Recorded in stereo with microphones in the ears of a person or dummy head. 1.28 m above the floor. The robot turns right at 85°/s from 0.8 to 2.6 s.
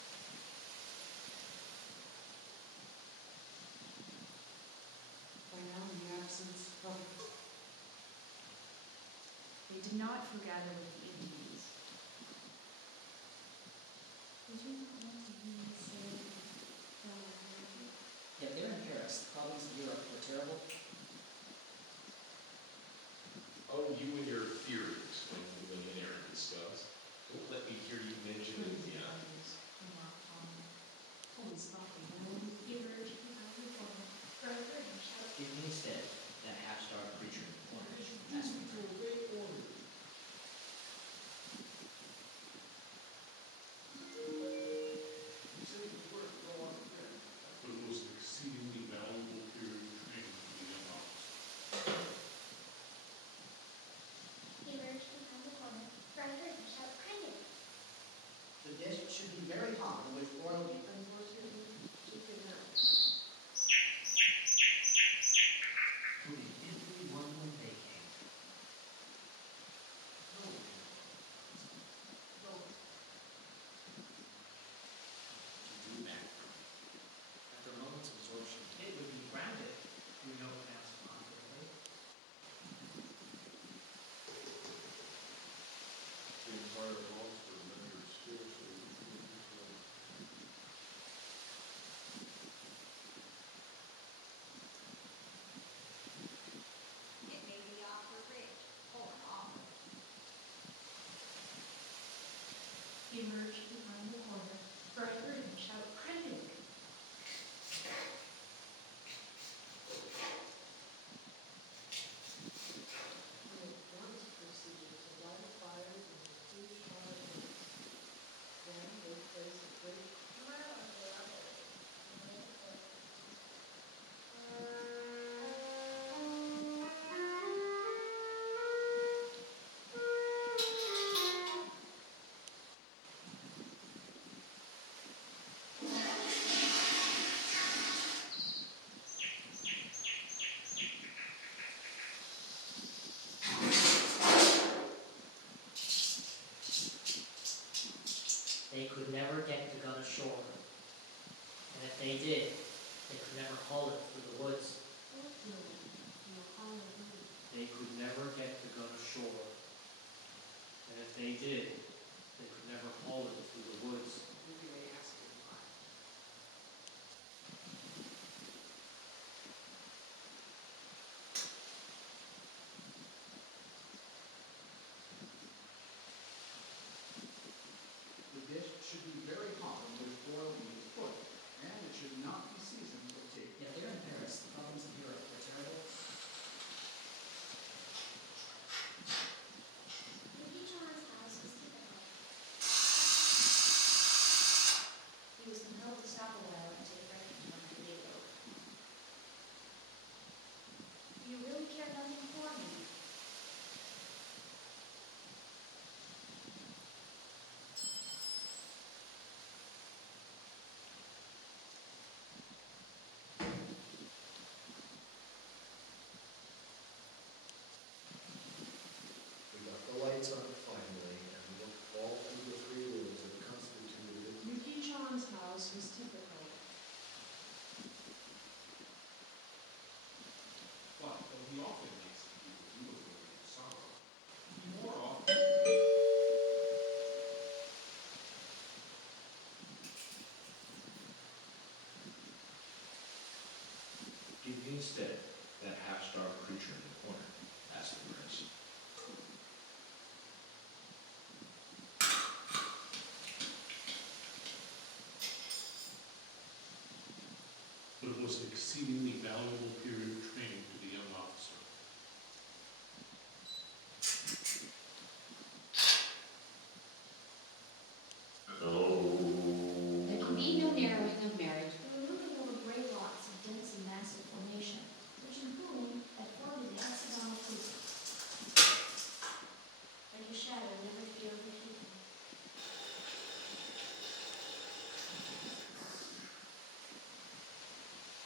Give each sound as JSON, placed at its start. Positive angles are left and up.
{"t": 5.5, "sound": "a woman speaking", "side_deg": 10, "distance_m": 1.0}
{"t": 7.2, "sound": "a bell", "side_deg": -15, "distance_m": 1.4}
{"t": 9.7, "sound": "a woman speaking", "side_deg": -70, "distance_m": 0.5}
{"t": 14.5, "sound": "a woman speaking", "side_deg": -15, "distance_m": 0.6}
{"t": 18.4, "sound": "a man speaking", "side_deg": -40, "distance_m": 0.8}
{"t": 20.7, "sound": "a finger snap", "side_deg": 75, "distance_m": 1.5}
{"t": 23.7, "sound": "a man speaking", "side_deg": 50, "distance_m": 0.9}
{"t": 28.5, "sound": "a woman speaking", "side_deg": 75, "distance_m": 1.1}
{"t": 32.6, "sound": "a woman speaking", "side_deg": 55, "distance_m": 1.1}
{"t": 35.4, "sound": "a man speaking", "side_deg": 70, "distance_m": 1.6}
{"t": 37.8, "sound": "a man speaking", "side_deg": -40, "distance_m": 0.8}
{"t": 43.9, "sound": "a ringtone", "side_deg": 35, "distance_m": 2.0}
{"t": 45.6, "sound": "a man speaking", "side_deg": 25, "distance_m": 1.4}
{"t": 47.6, "sound": "a man speaking", "side_deg": 25, "distance_m": 1.5}
{"t": 51.7, "sound": "a door slam", "side_deg": -30, "distance_m": 0.6}
{"t": 54.6, "sound": "a woman speaking", "side_deg": 45, "distance_m": 0.8}
{"t": 58.6, "sound": "a man speaking", "side_deg": -5, "distance_m": 1.3}
{"t": 60.9, "sound": "a woman speaking", "side_deg": -55, "distance_m": 0.8}
{"t": 62.8, "sound": "a bird", "side_deg": 65, "distance_m": 1.2}
{"t": 66.2, "sound": "a man speaking", "side_deg": -15, "distance_m": 1.0}
{"t": 70.3, "sound": "a man speaking", "side_deg": 85, "distance_m": 1.9}
{"t": 75.7, "sound": "a man speaking", "side_deg": -40, "distance_m": 0.6}
{"t": 78.8, "sound": "a man speaking", "side_deg": -30, "distance_m": 1.3}
{"t": 84.2, "sound": "tapping", "side_deg": 40, "distance_m": 0.7}
{"t": 86.5, "sound": "a man speaking", "side_deg": 15, "distance_m": 0.9}
{"t": 97.3, "sound": "a woman speaking", "side_deg": 40, "distance_m": 0.6}
{"t": 103.1, "sound": "a woman speaking", "side_deg": -65, "distance_m": 0.9}
{"t": 107.2, "sound": "chopping", "side_deg": 50, "distance_m": 0.8}
{"t": 113.5, "sound": "a woman speaking", "side_deg": 25, "distance_m": 0.8}
{"t": 120.3, "sound": "a woman speaking", "side_deg": 0, "distance_m": 1.3}
{"t": 124.3, "sound": "a flute", "side_deg": -10, "distance_m": 1.3}
{"t": 130.6, "sound": "a dropped coin", "side_deg": 70, "distance_m": 1.8}
{"t": 135.8, "sound": "a toilet flushing", "side_deg": -25, "distance_m": 0.7}
{"t": 138.3, "sound": "a bird", "side_deg": 55, "distance_m": 0.9}
{"t": 143.4, "sound": "a splash", "side_deg": 45, "distance_m": 1.2}
{"t": 145.8, "sound": "chewing", "side_deg": -10, "distance_m": 1.4}
{"t": 148.7, "sound": "a man speaking", "side_deg": 15, "distance_m": 0.6}
{"t": 155.1, "sound": "a woman speaking", "side_deg": -85, "distance_m": 1.3}
{"t": 157.5, "sound": "a man speaking", "side_deg": 80, "distance_m": 0.9}
{"t": 164.3, "sound": "a man speaking", "side_deg": 70, "distance_m": 1.2}
{"t": 171.3, "sound": "breaking glass", "side_deg": -30, "distance_m": 1.1}
{"t": 178.3, "sound": "a man speaking", "side_deg": 60, "distance_m": 1.4}
{"t": 183.6, "sound": "a man speaking", "side_deg": 70, "distance_m": 1.6}
{"t": 185.9, "sound": "a squeak", "side_deg": 80, "distance_m": 1.9}
{"t": 190.3, "sound": "a woman speaking", "side_deg": 55, "distance_m": 1.4}
{"t": 192.6, "sound": "a drill", "side_deg": -40, "distance_m": 0.6}
{"t": 195.4, "sound": "a woman speaking", "side_deg": 0, "distance_m": 0.6}
{"t": 201.2, "sound": "a woman speaking", "side_deg": 0, "distance_m": 0.7}
{"t": 207.8, "sound": "a clink", "side_deg": -25, "distance_m": 1.0}
{"t": 213.4, "sound": "a thud", "side_deg": 20, "distance_m": 1.3}
{"t": 219.5, "sound": "a man speaking", "side_deg": -55, "distance_m": 0.8}
{"t": 224.4, "sound": "a woman speaking", "side_deg": -20, "distance_m": 0.7}
{"t": 231.0, "sound": "a man speaking", "side_deg": 30, "distance_m": 0.7}
{"t": 235.3, "sound": "a doorbell", "side_deg": 15, "distance_m": 0.8}
{"t": 239.8, "sound": "crushing", "side_deg": 45, "distance_m": 1.9}
{"t": 244.4, "sound": "a man speaking", "side_deg": 85, "distance_m": 1.9}
{"t": 249.0, "sound": "a bell", "side_deg": 30, "distance_m": 1.6}
{"t": 252.0, "sound": "chewing", "side_deg": -45, "distance_m": 0.8}
{"t": 255.2, "sound": "cutlery clinking", "side_deg": -50, "distance_m": 1.1}
{"t": 258.0, "sound": "a man speaking", "side_deg": -55, "distance_m": 0.9}
{"t": 263.4, "sound": "a camera shutter", "side_deg": -15, "distance_m": 0.7}
{"t": 265.7, "sound": "a camera shutter", "side_deg": 25, "distance_m": 1.3}
{"t": 268.5, "sound": "singing", "side_deg": 70, "distance_m": 1.4}
{"t": 270.0, "sound": "a woman speaking", "side_deg": 35, "distance_m": 1.1}
{"t": 271.8, "sound": "a woman speaking", "side_deg": -45, "distance_m": 1.0}
{"t": 276.8, "sound": "frying", "side_deg": 85, "distance_m": 2.0}
{"t": 280.1, "sound": "a woman speaking", "side_deg": 75, "distance_m": 1.5}
{"t": 282.6, "sound": "boiling", "side_deg": 30, "distance_m": 0.9}
{"t": 285.7, "sound": "a gunshot", "side_deg": 75, "distance_m": 1.5}